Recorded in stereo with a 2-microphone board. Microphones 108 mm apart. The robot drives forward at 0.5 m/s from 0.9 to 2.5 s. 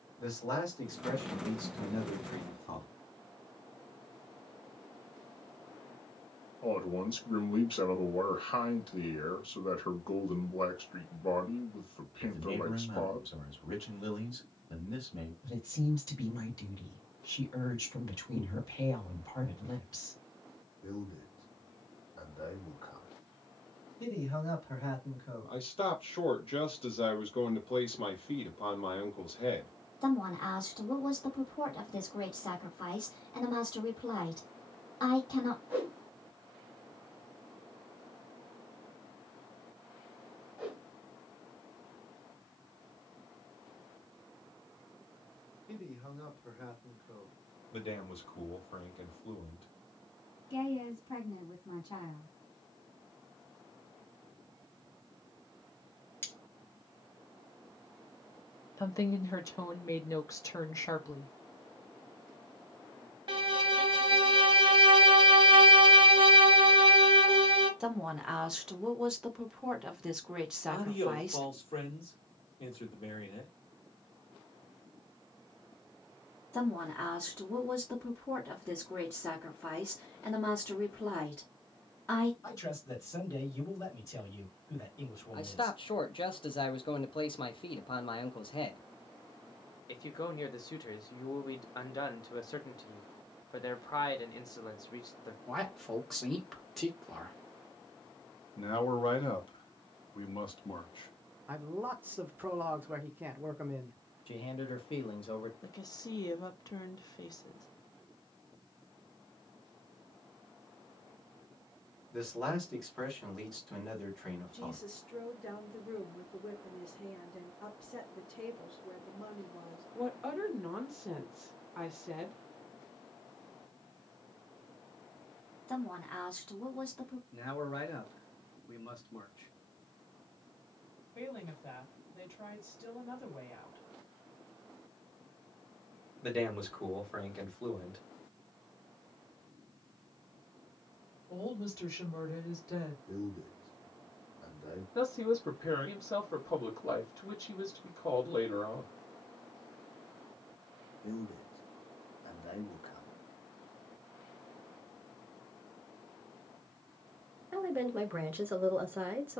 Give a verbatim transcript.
This last expression leads to another train of thought. All at once, Grim leaps out of the water high into the air, so that her golden black-streaked body with the panther-like spots are as rich in lilies than this maid. But it seems to be my duty, she urged from between her pale and parted lips. Build it, and I will come. Kitty hung up her hat and coat. I stopped short just as I was going to place my feet upon my uncle's head. Someone asked what was the purport of this great sacrifice, and the master replied, I cannot... Kitty hung up her hat and coat. Madame was cool, frank, and fluent. Gaia is pregnant with my child. Something in her tone made Noakes turn sharply. Someone asked what was the purport of this great sacrifice. Adieu, false friends, answered the marionette. Someone asked what was the purport of this great sacrifice, and the master replied, I... I trust that someday you will let me tell you who that English woman is. I stopped short just as I was going to place my feet upon my uncle's head. If you go near the suitors, you will be undone to a certainty, for their pride and insolence reached the... White folks ain't particular. Now we're right up. We must march. I've lots of prologues where he can't work 'em in. She handed her feelings over like a sea of upturned faces. This last expression leads to another train of thought. Jesus strode down the room with the whip in his hand and upset the tables where the money was. What utter nonsense, I said. Someone asked what was the... Now we're right up. We must march. Failing of that, they tried still another way out. Madame was cool, frank, and fluent. Old Mister Shimerda is dead. Build it, and I... Thus he was preparing himself for public life, to which he was to be called later on. Build it, and I will come. I only bend my branches a little aside, so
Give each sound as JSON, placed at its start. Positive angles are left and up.
{"t": 0.2, "sound": "a man speaking", "side_deg": 40, "distance_m": 1.7}
{"t": 6.6, "sound": "a man speaking", "side_deg": 60, "distance_m": 0.9}
{"t": 12.2, "sound": "a man speaking", "side_deg": 80, "distance_m": 1.3}
{"t": 15.4, "sound": "a woman speaking", "side_deg": 40, "distance_m": 1.6}
{"t": 20.8, "sound": "a man speaking", "side_deg": 55, "distance_m": 1.3}
{"t": 24.0, "sound": "a man speaking", "side_deg": 35, "distance_m": 1.7}
{"t": 25.4, "sound": "a man speaking", "side_deg": 65, "distance_m": 0.9}
{"t": 30.0, "sound": "a woman speaking", "side_deg": 45, "distance_m": 1.5}
{"t": 35.7, "sound": "a whoosh", "side_deg": -20, "distance_m": 0.8}
{"t": 40.6, "sound": "a whoosh", "side_deg": -10, "distance_m": 0.6}
{"t": 45.7, "sound": "a man speaking", "side_deg": -5, "distance_m": 1.2}
{"t": 47.7, "sound": "a man speaking", "side_deg": 80, "distance_m": 1.2}
{"t": 50.5, "sound": "a woman speaking", "side_deg": 50, "distance_m": 1.6}
{"t": 56.2, "sound": "cutlery clinking", "side_deg": 20, "distance_m": 0.6}
{"t": 58.8, "sound": "a woman speaking", "side_deg": 30, "distance_m": 0.6}
{"t": 63.3, "sound": "a violin", "side_deg": -55, "distance_m": 0.6}
{"t": 67.8, "sound": "a woman speaking", "side_deg": -10, "distance_m": 0.7}
{"t": 70.7, "sound": "a man speaking", "side_deg": 70, "distance_m": 1.1}
{"t": 76.5, "sound": "a woman speaking", "side_deg": 25, "distance_m": 1.3}
{"t": 82.4, "sound": "a man speaking", "side_deg": 35, "distance_m": 1.8}
{"t": 85.3, "sound": "a man speaking", "side_deg": 55, "distance_m": 0.5}
{"t": 89.9, "sound": "a man speaking", "side_deg": 40, "distance_m": 0.6}
{"t": 95.5, "sound": "a man speaking", "side_deg": 0, "distance_m": 1.2}
{"t": 98.6, "sound": "a man speaking", "side_deg": 55, "distance_m": 0.6}
{"t": 101.5, "sound": "a man speaking", "side_deg": -20, "distance_m": 0.5}
{"t": 104.3, "sound": "a man speaking", "side_deg": 65, "distance_m": 0.7}
{"t": 105.6, "sound": "a woman speaking", "side_deg": 40, "distance_m": 0.6}
{"t": 112.1, "sound": "a man speaking", "side_deg": 5, "distance_m": 1.5}
{"t": 114.5, "sound": "a woman speaking", "side_deg": 5, "distance_m": 1.4}
{"t": 119.9, "sound": "a woman speaking", "side_deg": -5, "distance_m": 0.9}
{"t": 125.7, "sound": "a woman speaking", "side_deg": 10, "distance_m": 1.0}
{"t": 127.3, "sound": "a man speaking", "side_deg": 40, "distance_m": 0.8}
{"t": 131.2, "sound": "a woman speaking", "side_deg": 30, "distance_m": 1.8}
{"t": 136.2, "sound": "a man speaking", "side_deg": 5, "distance_m": 1.4}
{"t": 141.3, "sound": "a woman speaking", "side_deg": 35, "distance_m": 1.7}
{"t": 143.1, "sound": "a man speaking", "side_deg": 35, "distance_m": 1.3}
{"t": 144.9, "sound": "a woman speaking", "side_deg": 35, "distance_m": 1.1}
{"t": 151.0, "sound": "a man speaking", "side_deg": 80, "distance_m": 0.6}
{"t": 157.5, "sound": "a woman speaking", "side_deg": -20, "distance_m": 0.7}